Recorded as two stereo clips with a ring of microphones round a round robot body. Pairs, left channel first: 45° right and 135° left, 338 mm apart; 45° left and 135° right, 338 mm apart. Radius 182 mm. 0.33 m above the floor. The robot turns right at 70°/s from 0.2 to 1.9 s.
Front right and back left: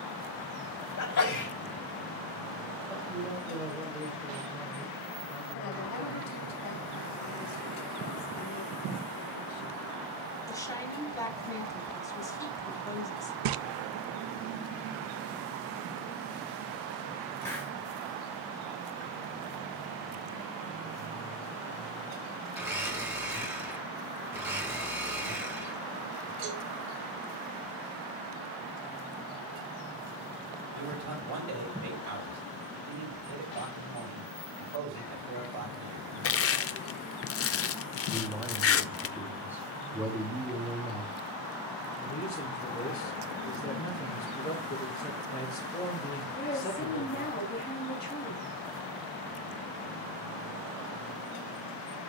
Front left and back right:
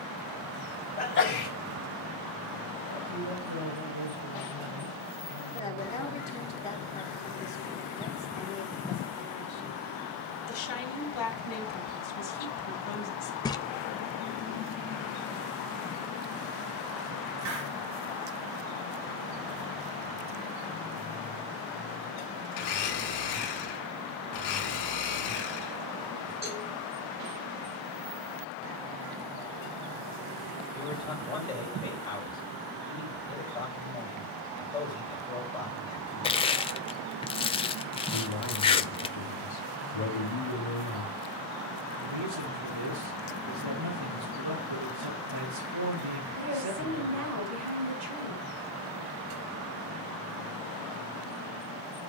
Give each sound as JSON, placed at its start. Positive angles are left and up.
{"t": 1.0, "sound": "a sneeze", "azimuth_deg": -25, "distance_m": 2.5}
{"t": 2.9, "sound": "a man speaking", "azimuth_deg": -135, "distance_m": 3.5}
{"t": 5.5, "sound": "a woman speaking", "azimuth_deg": -25, "distance_m": 4.0}
{"t": 10.5, "sound": "a woman speaking", "azimuth_deg": 35, "distance_m": 3.0}
{"t": 13.4, "sound": "a splash", "azimuth_deg": 125, "distance_m": 0.6}
{"t": 17.4, "sound": "a hiss", "azimuth_deg": -130, "distance_m": 3.5}
{"t": 22.6, "sound": "a blender", "azimuth_deg": 50, "distance_m": 2.5}
{"t": 26.4, "sound": "a cowbell", "azimuth_deg": 155, "distance_m": 5.0}
{"t": 30.7, "sound": "a man speaking", "azimuth_deg": 120, "distance_m": 7.0}
{"t": 36.2, "sound": "crushing", "azimuth_deg": -25, "distance_m": 0.7}
{"t": 38.1, "sound": "a man speaking", "azimuth_deg": 60, "distance_m": 2.5}
{"t": 42.0, "sound": "a man speaking", "azimuth_deg": -115, "distance_m": 4.5}
{"t": 46.4, "sound": "a woman speaking", "azimuth_deg": -105, "distance_m": 4.5}